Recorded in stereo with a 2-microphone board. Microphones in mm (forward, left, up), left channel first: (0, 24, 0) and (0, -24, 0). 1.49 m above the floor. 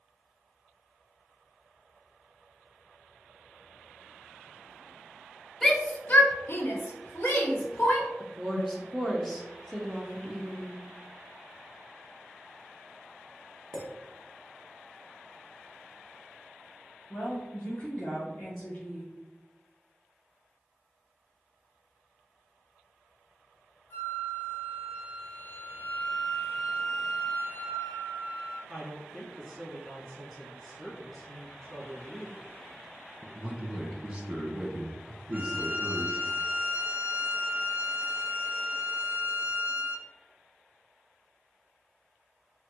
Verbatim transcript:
Mister Penis, please point. Of course, of course, said Dolphin eagerly. Well, you can go, answered he. I don't think the silly nonsense of the circus need trouble you. Would you like Mister Wedding a face like hers?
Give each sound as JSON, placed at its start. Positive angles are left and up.
{"t": 5.6, "sound": "a shout", "side_deg": 10, "distance_m": 0.6}
{"t": 8.2, "sound": "a woman speaking", "side_deg": 0, "distance_m": 0.5}
{"t": 13.7, "sound": "a clink", "side_deg": 10, "distance_m": 0.7}
{"t": 17.1, "sound": "a woman speaking", "side_deg": 35, "distance_m": 0.8}
{"t": 23.9, "sound": "a flute", "side_deg": 80, "distance_m": 1.0}
{"t": 28.7, "sound": "a woman speaking", "side_deg": 10, "distance_m": 1.5}
{"t": 33.2, "sound": "a man speaking", "side_deg": -20, "distance_m": 0.7}
{"t": 35.3, "sound": "a violin", "side_deg": -40, "distance_m": 0.6}